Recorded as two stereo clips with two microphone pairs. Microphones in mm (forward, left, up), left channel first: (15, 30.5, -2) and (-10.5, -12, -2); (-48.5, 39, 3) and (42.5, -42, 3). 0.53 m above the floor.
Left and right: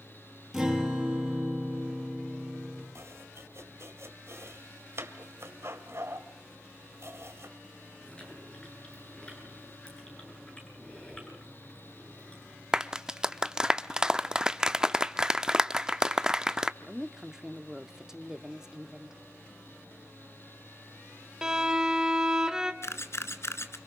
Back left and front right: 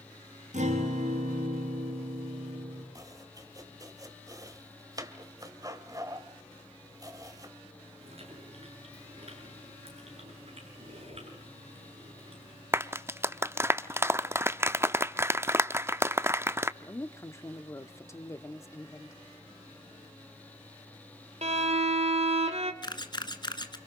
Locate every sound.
0.5 s a guitar: 35° right, 9.5 m
3.0 s chopping: 100° right, 1.9 m
8.0 s chewing: 10° right, 8 m
12.7 s a clap: 70° right, 0.6 m
16.8 s a woman speaking: 175° left, 1.3 m
21.4 s a violin: 45° right, 1.7 m
22.8 s a camera shutter: 85° left, 1.6 m